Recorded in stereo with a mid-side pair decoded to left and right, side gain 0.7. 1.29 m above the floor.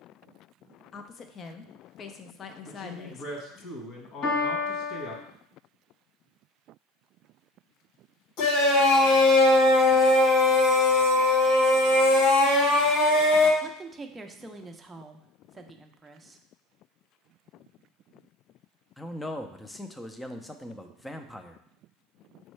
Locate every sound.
0.9 s a woman speaking: 35° left, 0.6 m
2.6 s a woman speaking: 50° left, 1.6 m
4.2 s a piano: 50° left, 1.7 m
8.4 s a shout: 65° left, 1.5 m
13.6 s a woman speaking: 15° right, 0.6 m
19.0 s a man speaking: 10° left, 0.6 m